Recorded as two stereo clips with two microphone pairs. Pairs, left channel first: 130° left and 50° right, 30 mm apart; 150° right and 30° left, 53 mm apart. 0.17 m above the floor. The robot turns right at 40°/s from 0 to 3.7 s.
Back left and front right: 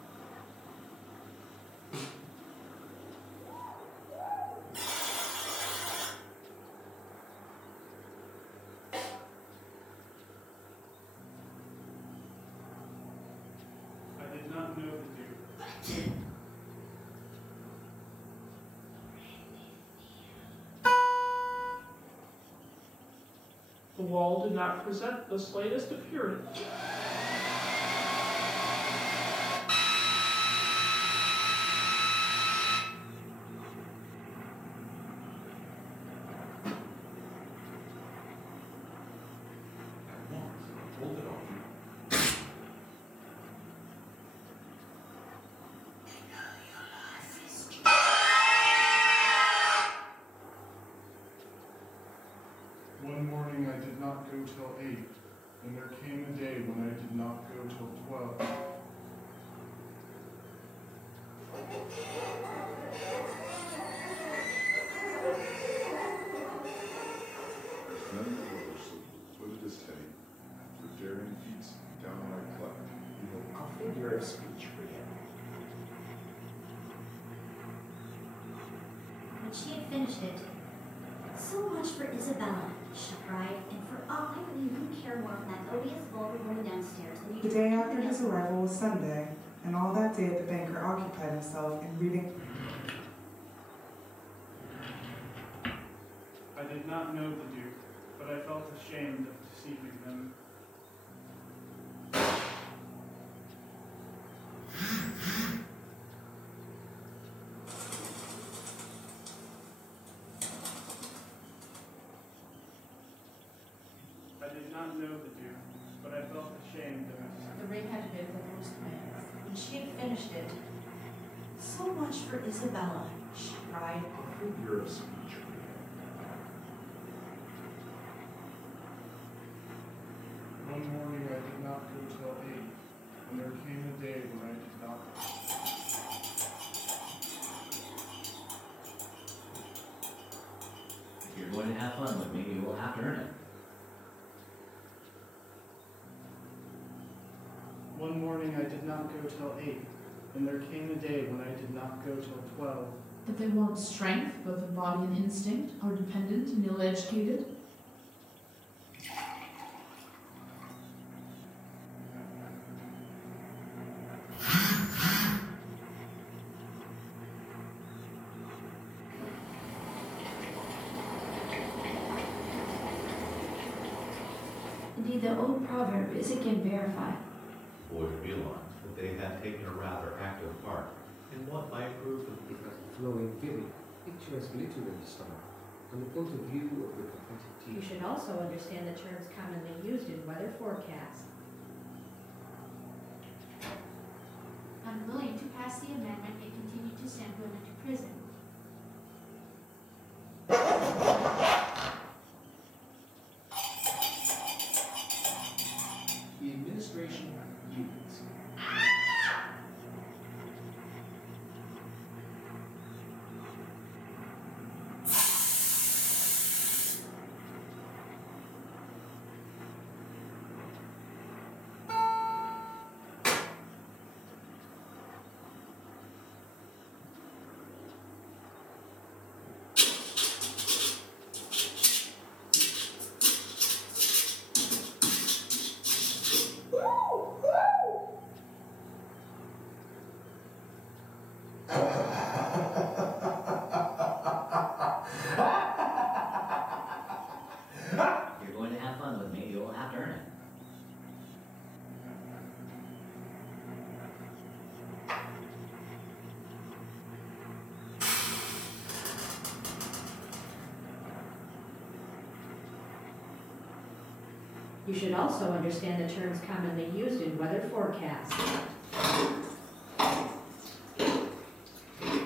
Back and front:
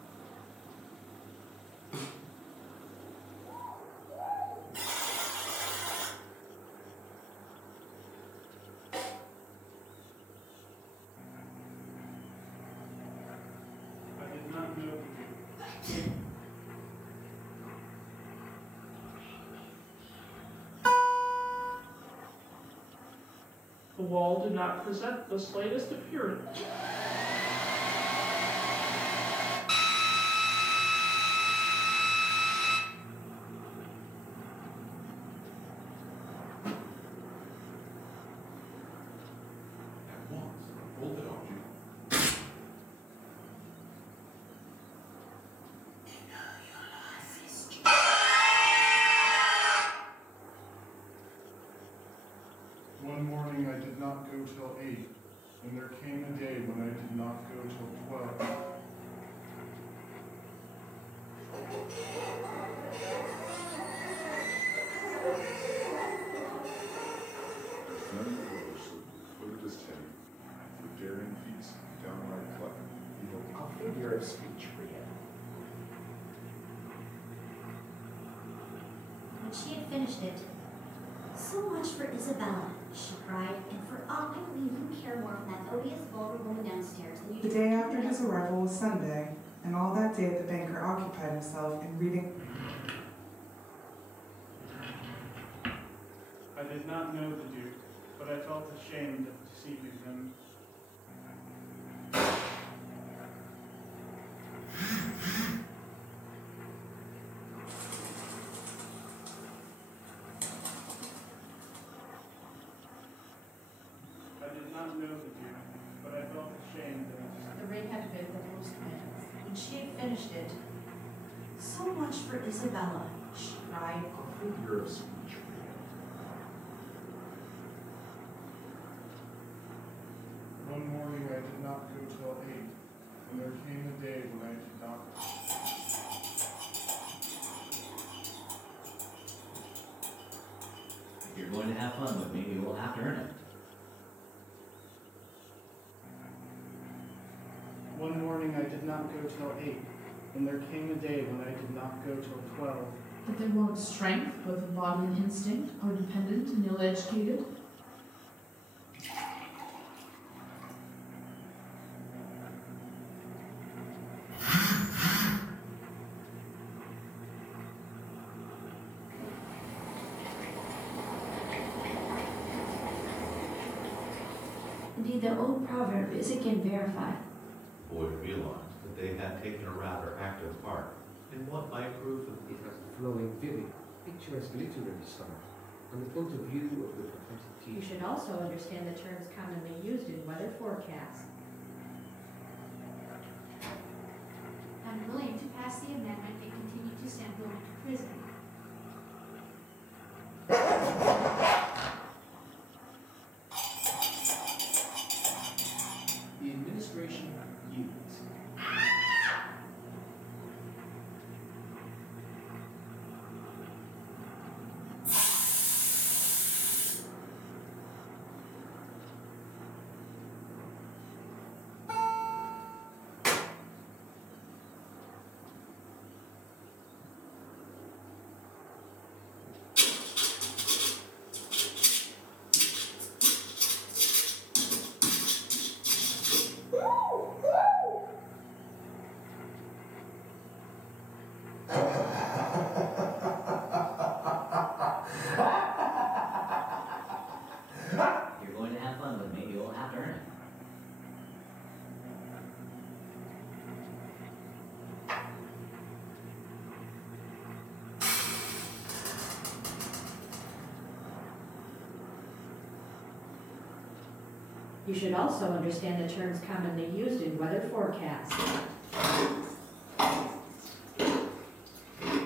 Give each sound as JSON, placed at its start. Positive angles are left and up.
{"t": 1.9, "sound": "a snare drum", "azimuth_deg": 180, "distance_m": 0.7}
{"t": 3.4, "sound": "a bird", "azimuth_deg": 135, "distance_m": 1.5}
{"t": 4.7, "sound": "a buzzer", "azimuth_deg": 10, "distance_m": 1.5}
{"t": 8.9, "sound": "a snare drum", "azimuth_deg": -65, "distance_m": 1.3}
{"t": 14.2, "sound": "a man speaking", "azimuth_deg": -15, "distance_m": 1.3}
{"t": 15.6, "sound": "a sneeze", "azimuth_deg": -145, "distance_m": 1.5}
{"t": 18.9, "sound": "whispering", "azimuth_deg": -55, "distance_m": 1.4}
{"t": 20.9, "sound": "a guitar", "azimuth_deg": 150, "distance_m": 1.0}
{"t": 24.0, "sound": "a woman speaking", "azimuth_deg": 80, "distance_m": 1.1}
{"t": 26.5, "sound": "a hair dryer", "azimuth_deg": -165, "distance_m": 0.6}
{"t": 29.7, "sound": "a drill", "azimuth_deg": 130, "distance_m": 0.6}
{"t": 36.5, "sound": "a thud", "azimuth_deg": 75, "distance_m": 1.9}
{"t": 40.1, "sound": "a man speaking", "azimuth_deg": 5, "distance_m": 1.9}
{"t": 42.1, "sound": "tearing paper", "azimuth_deg": 85, "distance_m": 0.5}
{"t": 46.1, "sound": "whispering", "azimuth_deg": -70, "distance_m": 1.9}
{"t": 47.9, "sound": "a scream", "azimuth_deg": 90, "distance_m": 1.5}
{"t": 53.0, "sound": "a man speaking", "azimuth_deg": -25, "distance_m": 1.9}
{"t": 58.4, "sound": "a snare drum", "azimuth_deg": -15, "distance_m": 1.3}
{"t": 61.4, "sound": "a squeak", "azimuth_deg": 95, "distance_m": 1.3}
{"t": 67.9, "sound": "a man speaking", "azimuth_deg": -55, "distance_m": 1.3}
{"t": 73.5, "sound": "a man speaking", "azimuth_deg": 60, "distance_m": 1.1}
{"t": 79.4, "sound": "a woman speaking", "azimuth_deg": 130, "distance_m": 1.7}
{"t": 84.3, "sound": "a woman speaking", "azimuth_deg": 150, "distance_m": 1.3}
{"t": 87.4, "sound": "a woman speaking", "azimuth_deg": 120, "distance_m": 1.0}
{"t": 92.3, "sound": "a drawer", "azimuth_deg": 90, "distance_m": 0.5}
{"t": 96.6, "sound": "a man speaking", "azimuth_deg": -10, "distance_m": 1.0}
{"t": 102.1, "sound": "a gunshot", "azimuth_deg": 155, "distance_m": 1.1}
{"t": 104.6, "sound": "a phone buzzing", "azimuth_deg": 25, "distance_m": 2.0}
{"t": 107.7, "sound": "a bird", "azimuth_deg": 40, "distance_m": 0.7}
{"t": 114.4, "sound": "a man speaking", "azimuth_deg": 10, "distance_m": 2.0}
{"t": 117.6, "sound": "a woman speaking", "azimuth_deg": 25, "distance_m": 1.4}
{"t": 119.4, "sound": "a woman speaking", "azimuth_deg": 130, "distance_m": 1.5}
{"t": 124.1, "sound": "a man speaking", "azimuth_deg": -25, "distance_m": 1.7}
{"t": 130.6, "sound": "a man speaking", "azimuth_deg": 20, "distance_m": 1.9}
{"t": 135.2, "sound": "cutlery clinking", "azimuth_deg": 30, "distance_m": 1.1}
{"t": 141.2, "sound": "a man speaking", "azimuth_deg": -135, "distance_m": 1.2}
{"t": 147.9, "sound": "a man speaking", "azimuth_deg": 55, "distance_m": 1.5}
{"t": 153.3, "sound": "a woman speaking", "azimuth_deg": -125, "distance_m": 1.4}
{"t": 158.9, "sound": "a splash", "azimuth_deg": 105, "distance_m": 0.7}
{"t": 164.3, "sound": "a phone buzzing", "azimuth_deg": 45, "distance_m": 1.3}
{"t": 169.1, "sound": "boiling", "azimuth_deg": -10, "distance_m": 1.6}
{"t": 175.0, "sound": "a woman speaking", "azimuth_deg": 110, "distance_m": 1.3}
{"t": 177.8, "sound": "a man speaking", "azimuth_deg": 105, "distance_m": 1.8}
{"t": 182.5, "sound": "a man speaking", "azimuth_deg": 65, "distance_m": 1.7}
{"t": 187.7, "sound": "a woman speaking", "azimuth_deg": -50, "distance_m": 1.4}
{"t": 193.2, "sound": "a microwave", "azimuth_deg": 180, "distance_m": 1.2}
{"t": 194.8, "sound": "a woman speaking", "azimuth_deg": 20, "distance_m": 1.2}
{"t": 200.5, "sound": "a zipper", "azimuth_deg": -120, "distance_m": 0.5}
{"t": 203.5, "sound": "cutlery clinking", "azimuth_deg": 130, "distance_m": 1.0}
{"t": 206.4, "sound": "a man speaking", "azimuth_deg": -100, "distance_m": 1.7}
{"t": 208.6, "sound": "a scream", "azimuth_deg": 60, "distance_m": 1.8}
{"t": 215.1, "sound": "a hiss", "azimuth_deg": 70, "distance_m": 1.0}
{"t": 221.9, "sound": "a guitar", "azimuth_deg": 85, "distance_m": 1.9}
{"t": 223.2, "sound": "a clap", "azimuth_deg": 135, "distance_m": 1.0}
{"t": 229.8, "sound": "writing", "azimuth_deg": 160, "distance_m": 0.6}
{"t": 236.7, "sound": "a bird", "azimuth_deg": 70, "distance_m": 1.1}
{"t": 241.7, "sound": "laughter", "azimuth_deg": 30, "distance_m": 1.9}
{"t": 248.3, "sound": "a man speaking", "azimuth_deg": 5, "distance_m": 1.6}
{"t": 255.1, "sound": "a clap", "azimuth_deg": 25, "distance_m": 1.1}
{"t": 258.0, "sound": "frying", "azimuth_deg": -30, "distance_m": 1.2}
{"t": 264.9, "sound": "a woman speaking", "azimuth_deg": 85, "distance_m": 1.2}
{"t": 268.3, "sound": "chewing", "azimuth_deg": 160, "distance_m": 1.8}